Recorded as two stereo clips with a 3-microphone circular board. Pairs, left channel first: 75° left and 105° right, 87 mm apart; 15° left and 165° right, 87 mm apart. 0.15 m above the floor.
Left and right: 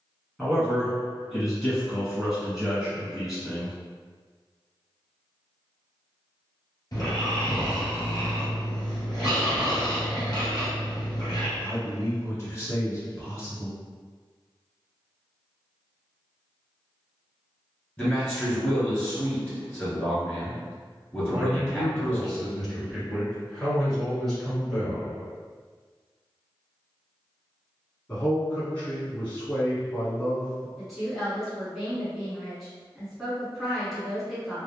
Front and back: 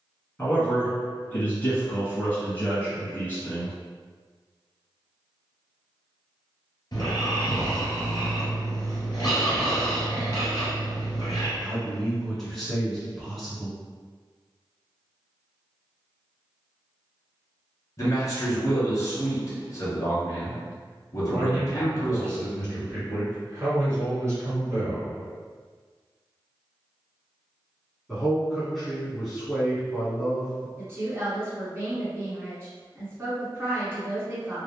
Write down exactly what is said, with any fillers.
However, it is difficult for us to judge these things. I believe what you say is impossible. The master's will is sweet, said the Dogman, with a My ring dear attached to his... girl, said Mister Pickwick, how has all this come about? The whole country was swayed by love. The two eldest were vain of being rich, and spoke with pride to those they thought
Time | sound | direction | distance
0.4 | a man speaking | 20° right | 1.7 m
6.9 | snoring | 40° left | 1.6 m
11.6 | a man speaking | 100° left | 1.3 m
18.0 | a man speaking | 20° left | 1.5 m
21.3 | a man speaking | 160° left | 1.5 m
28.1 | a man speaking | 105° left | 1.4 m
30.8 | a woman speaking | 170° left | 1.4 m